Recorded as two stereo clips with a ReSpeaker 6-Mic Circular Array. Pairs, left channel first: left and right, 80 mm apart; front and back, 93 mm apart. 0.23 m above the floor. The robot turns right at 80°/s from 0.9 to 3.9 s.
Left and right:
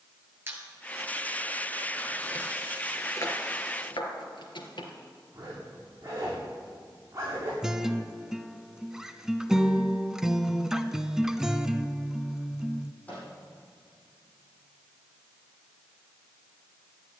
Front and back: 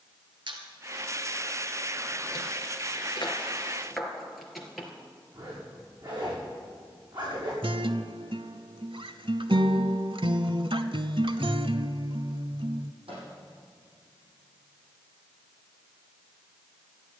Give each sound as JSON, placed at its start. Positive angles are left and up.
{"t": 0.5, "sound": "a squeak", "azimuth_deg": -150, "distance_m": 2.5}
{"t": 5.3, "sound": "a zipper", "azimuth_deg": -145, "distance_m": 7.5}
{"t": 7.6, "sound": "a guitar", "azimuth_deg": -170, "distance_m": 0.7}
{"t": 13.1, "sound": "a microwave", "azimuth_deg": 160, "distance_m": 8.0}